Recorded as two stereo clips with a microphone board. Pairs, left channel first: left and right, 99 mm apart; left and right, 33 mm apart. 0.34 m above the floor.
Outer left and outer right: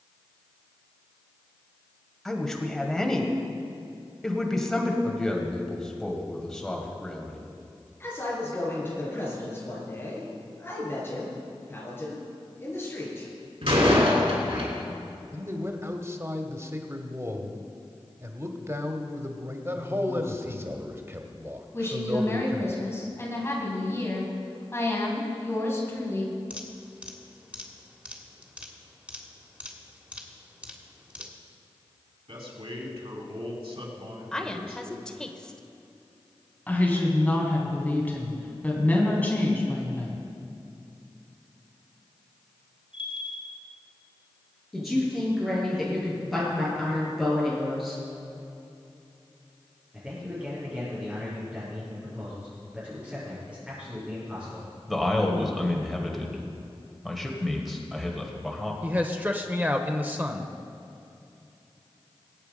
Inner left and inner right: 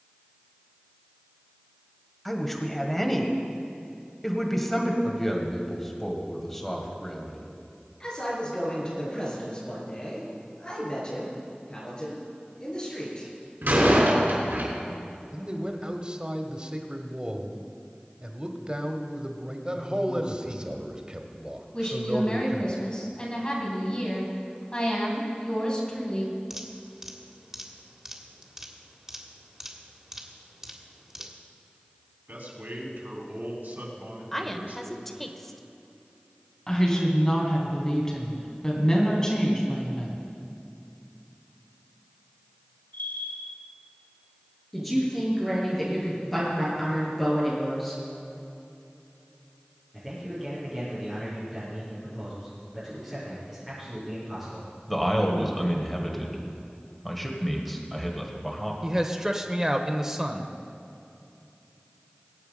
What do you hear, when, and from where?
2.2 s a woman speaking: 5° left (ahead or behind), 1.7 m
5.0 s a man speaking: 5° left (ahead or behind), 2 m
8.0 s a man speaking: 20° left (ahead or behind), 4.5 m
13.6 s a door slam: 75° right (ahead or behind), 3.5 m
15.3 s a man speaking: 25° right (ahead or behind), 1.3 m
19.6 s a man speaking: 25° right (ahead or behind), 1.4 m
21.7 s a woman speaking: 25° left (ahead or behind), 3 m
26.5 s dripping: 15° right (ahead or behind), 1.5 m
32.3 s a man speaking: 65° right (ahead or behind), 3.5 m
34.3 s a woman speaking: 5° left (ahead or behind), 1.0 m
36.7 s a woman speaking: 15° left (ahead or behind), 3 m
42.9 s a bell: 60° left (ahead or behind), 3.5 m
44.7 s a man speaking: centre (ahead or behind), 5.5 m
49.9 s a man speaking: 15° right (ahead or behind), 6 m
54.9 s a man speaking: centre (ahead or behind), 1.9 m
58.8 s a man speaking: 15° right (ahead or behind), 0.9 m